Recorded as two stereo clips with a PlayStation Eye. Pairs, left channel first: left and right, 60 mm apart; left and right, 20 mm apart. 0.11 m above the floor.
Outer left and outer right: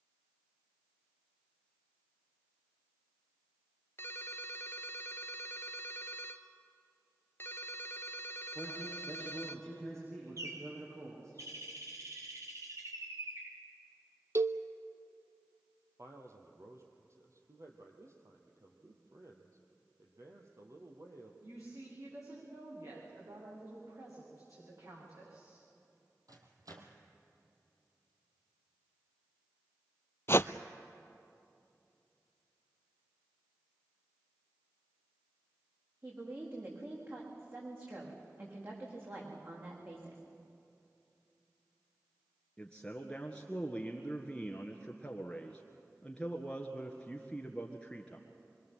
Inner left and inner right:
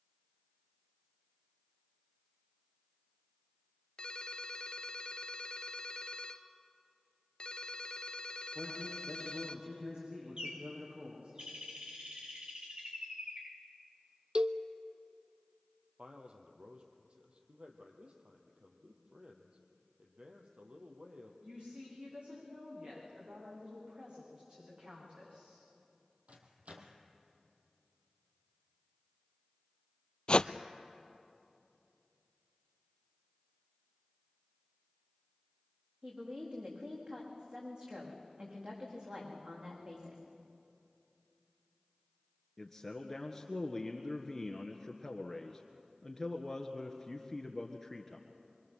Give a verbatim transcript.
Poor things, vegetables, and two kinds of meat when cooking over the coals. Files and the Rose Princess, who had by this time become good friends, advanced a little way. al- You see, he doesn't know yet about our little present to the Countess. He believed in the clean cut, sudden stroke and conducted his life upon that basis. It settled down slowly into the ravine on its propeller rays until it was but a few feet above the tree top.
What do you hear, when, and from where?
4.0 s a ringtone: 40° left (ahead or behind), 0.9 m
8.6 s a man speaking: 50° right (ahead or behind), 6 m
10.4 s a bird: 55° right (ahead or behind), 5 m
14.3 s a cowbell: 45° right (ahead or behind), 0.7 m
16.0 s a man speaking: 50° right (ahead or behind), 3 m
21.4 s a woman speaking: 55° right (ahead or behind), 9.5 m
26.3 s a microwave: 70° right (ahead or behind), 2.5 m
30.3 s a whoosh: 40° left (ahead or behind), 0.5 m
36.0 s a woman speaking: 40° right (ahead or behind), 7.5 m
42.6 s a man speaking: 15° left (ahead or behind), 1.5 m